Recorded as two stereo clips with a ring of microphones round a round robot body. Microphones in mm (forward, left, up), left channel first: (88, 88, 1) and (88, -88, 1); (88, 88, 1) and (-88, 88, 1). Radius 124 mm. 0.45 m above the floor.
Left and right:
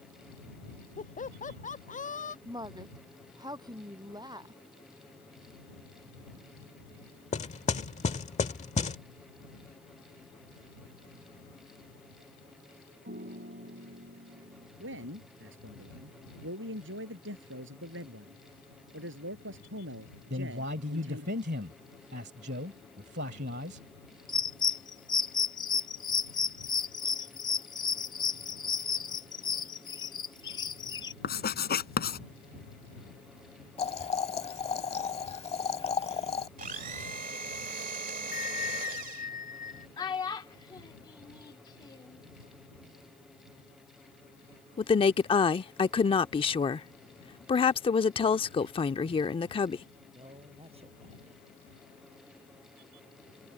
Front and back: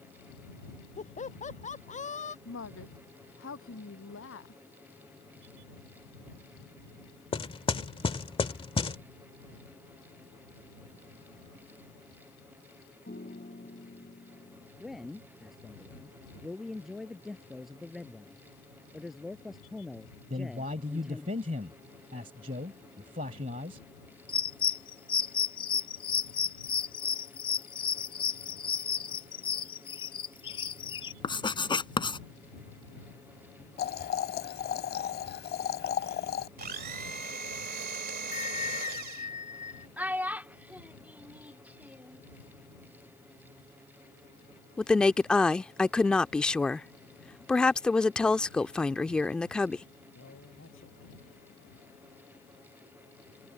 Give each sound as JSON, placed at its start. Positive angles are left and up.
{"t": 1.0, "sound": "laughter", "azimuth_deg": 45}
{"t": 2.5, "sound": "a woman speaking", "azimuth_deg": -25}
{"t": 7.3, "sound": "knocking", "azimuth_deg": 50}
{"t": 13.1, "sound": "a piano", "azimuth_deg": -60}
{"t": 14.8, "sound": "a man speaking", "azimuth_deg": -90}
{"t": 20.3, "sound": "a man speaking", "azimuth_deg": -125}
{"t": 24.3, "sound": "a bird", "azimuth_deg": 40}
{"t": 31.2, "sound": "writing", "azimuth_deg": 65}
{"t": 33.8, "sound": "boiling", "azimuth_deg": 30}
{"t": 36.6, "sound": "a blender", "azimuth_deg": -140}
{"t": 38.3, "sound": "a bell", "azimuth_deg": 50}
{"t": 40.0, "sound": "a child speaking", "azimuth_deg": 115}
{"t": 44.8, "sound": "a woman speaking", "azimuth_deg": 80}
{"t": 50.1, "sound": "a man speaking", "azimuth_deg": -35}